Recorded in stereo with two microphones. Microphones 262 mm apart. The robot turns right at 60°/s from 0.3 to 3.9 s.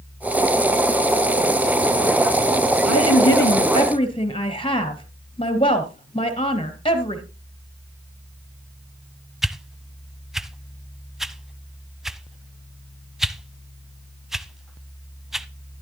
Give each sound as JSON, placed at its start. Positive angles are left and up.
{"t": 2.9, "sound": "a woman speaking", "azimuth_deg": 95, "distance_m": 3.0}
{"t": 9.4, "sound": "a whoosh", "side_deg": 0, "distance_m": 0.7}